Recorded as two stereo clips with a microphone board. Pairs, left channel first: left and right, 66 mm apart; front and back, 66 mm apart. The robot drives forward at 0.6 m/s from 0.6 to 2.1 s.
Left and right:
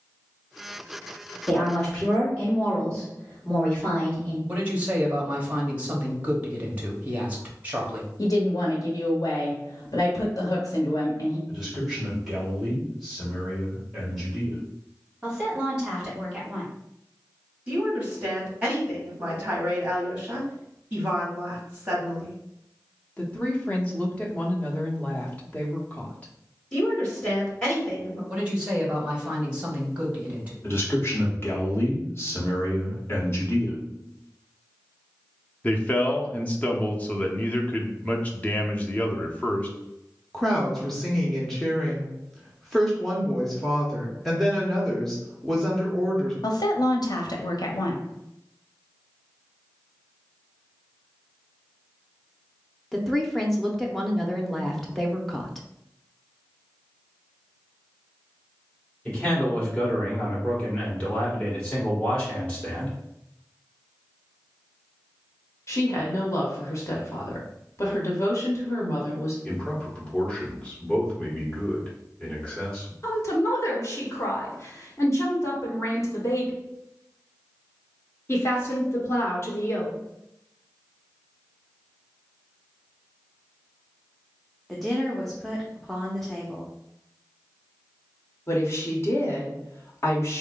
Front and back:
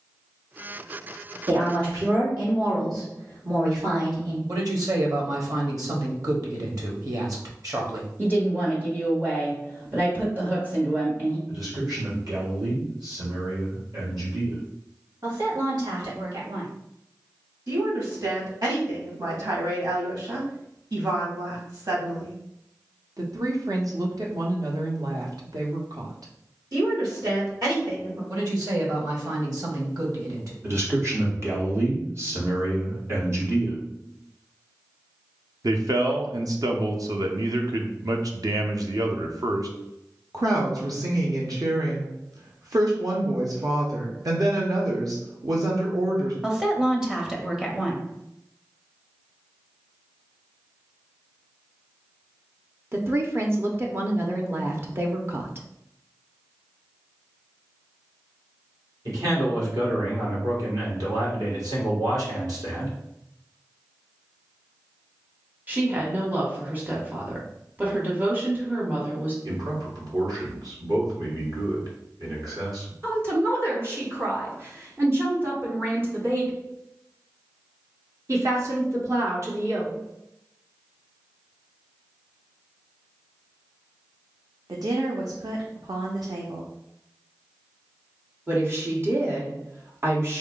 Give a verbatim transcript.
They are much purer in morals, more refined in... What did you say about my finding something good to get into? He asked sharply. He didn't want to give you away, but I put the hooks into him, and he... A description of Galilee, Samaria, and Judea. I'll set Lon Taft at work at once. Do you understand anything of my tirade, Alyosha? Ivan laughed suddenly. The three friends looked at one another and laughed. They were caught. Do you understand anything of... What did you say about my finding something good to get into? A description of Galilee, Samaria, and Judea. They fell and stumbled so that neither could much damage the other at first. Crowds were singing and cheering. First one boy's father, and then another's, was under orders. I'll set Lon Taft at work at once. The three friends looked at one another and laughed. They were caught. A candle was guttering on a broken and dilapidated single wash-hand stand. She had no love for her stepfather, but her devotion to her mother was... In proper proportions, both may be good. In excess... "Oh, to mother!" she cried, and jumped up and ran to the baby. He fastened the plow to the yoke. The dinner was put upon the table. But if she did, I'm sure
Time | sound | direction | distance
1.5 | a woman speaking | 160° left | 1.4 m
4.5 | a woman speaking | 155° right | 0.9 m
8.2 | a woman speaking | 120° left | 0.9 m
11.5 | a man speaking | straight behind | 1.2 m
15.2 | a woman speaking | 170° right | 2.0 m
17.7 | a woman speaking | 160° right | 1.5 m
23.2 | a woman speaking | 160° left | 0.8 m
26.7 | a woman speaking | 170° left | 2 m
28.3 | a woman speaking | 160° right | 1.2 m
30.6 | a man speaking | 140° left | 1.1 m
35.6 | a man speaking | 160° left | 0.6 m
40.3 | a woman speaking | 175° left | 0.7 m
46.4 | a woman speaking | 100° left | 0.7 m
52.9 | a woman speaking | 175° left | 0.6 m
59.0 | a man speaking | 165° left | 1.7 m
65.7 | a woman speaking | 120° left | 1.0 m
69.5 | a man speaking | 165° left | 1.6 m
73.0 | a woman speaking | 130° left | 1.3 m
78.3 | a woman speaking | 140° left | 1.2 m
84.7 | a woman speaking | straight behind | 0.5 m
88.5 | a woman speaking | 135° left | 1.1 m